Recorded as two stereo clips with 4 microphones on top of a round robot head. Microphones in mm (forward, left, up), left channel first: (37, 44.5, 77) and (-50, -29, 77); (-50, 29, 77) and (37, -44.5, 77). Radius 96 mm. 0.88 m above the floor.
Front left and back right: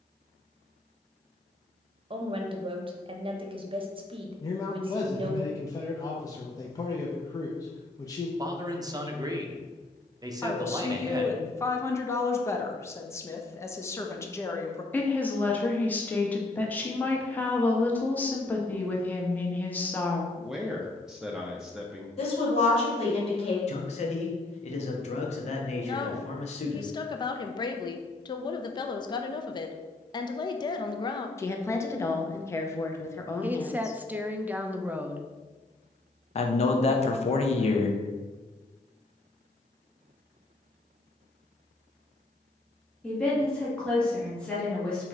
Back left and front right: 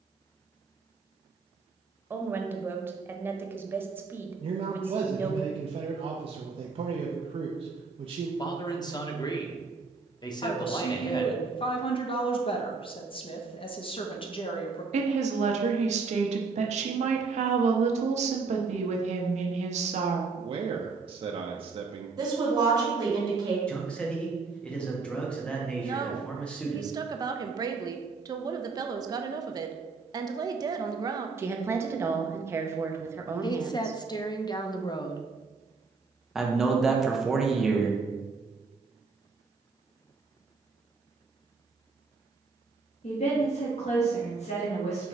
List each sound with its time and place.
2.1 s a woman speaking: 110° right, 0.8 m
4.4 s a man speaking: 10° right, 0.6 m
8.4 s a man speaking: 175° left, 0.8 m
10.4 s a woman speaking: 105° left, 0.7 m
14.9 s a woman speaking: 35° right, 0.8 m
20.3 s a man speaking: 55° right, 0.6 m
22.2 s a woman speaking: 10° left, 1.6 m
23.7 s a man speaking: 60° left, 1.0 m
25.8 s a woman speaking: 5° left, 0.6 m
31.4 s a woman speaking: straight ahead, 0.7 m
33.4 s a woman speaking: 155° left, 0.6 m
36.4 s a man speaking: 45° left, 0.7 m
43.0 s a woman speaking: 120° left, 1.4 m